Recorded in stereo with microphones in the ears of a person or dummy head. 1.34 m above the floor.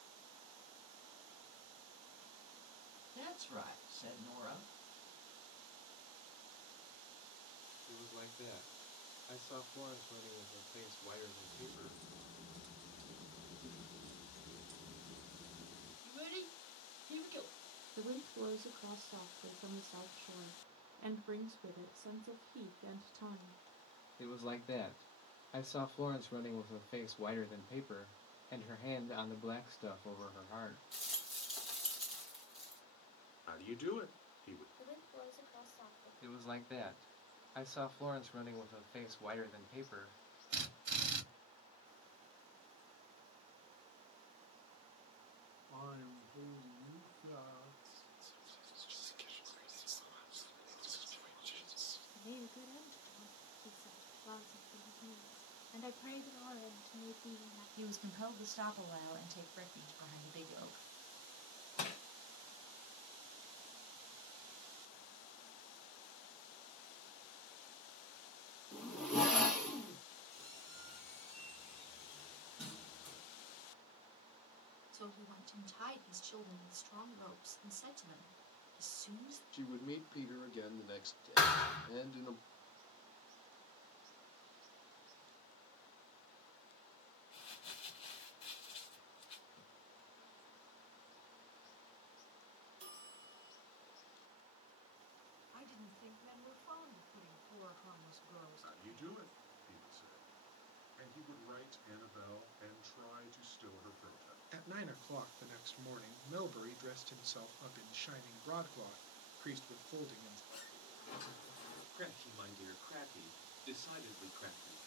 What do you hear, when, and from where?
3.1 s a woman speaking: 30° right (ahead or behind), 1.5 m
7.9 s a man speaking: 30° left (ahead or behind), 0.7 m
11.4 s a crack: 45° right (ahead or behind), 1.1 m
16.0 s a child speaking: 20° right (ahead or behind), 1.3 m
18.0 s a woman speaking: 80° right, 0.6 m
24.2 s a man speaking: 20° left (ahead or behind), 0.6 m
30.9 s a rattle: 5° right (ahead or behind), 0.8 m
33.5 s a man speaking: 45° left (ahead or behind), 0.6 m
34.8 s a woman speaking: 45° left (ahead or behind), 0.8 m
36.2 s a man speaking: centre (ahead or behind), 0.5 m
40.5 s a drill: 35° right (ahead or behind), 1.4 m
45.7 s a man speaking: 65° right (ahead or behind), 0.9 m
47.9 s whispering: 60° right (ahead or behind), 1.0 m
52.1 s a woman speaking: 10° left (ahead or behind), 0.6 m
57.8 s a woman speaking: 65° right (ahead or behind), 0.7 m
61.8 s crushing: 40° left (ahead or behind), 0.9 m
68.7 s a zipper: centre (ahead or behind), 0.8 m
70.3 s a squeak: 5° right (ahead or behind), 0.9 m
74.9 s a woman speaking: 80° right, 1.0 m
79.5 s a man speaking: 20° left (ahead or behind), 0.7 m
81.4 s a thud: centre (ahead or behind), 1.3 m
87.3 s crumpling: 35° left (ahead or behind), 1.3 m
92.8 s a bell: 25° right (ahead or behind), 1.5 m
95.5 s a woman speaking: 80° right, 1.1 m
98.6 s a man speaking: 65° right (ahead or behind), 1.1 m
104.5 s a man speaking: 55° right (ahead or behind), 0.7 m
110.5 s a sliding door: 45° left (ahead or behind), 1.2 m
111.9 s a man speaking: 35° right (ahead or behind), 1.1 m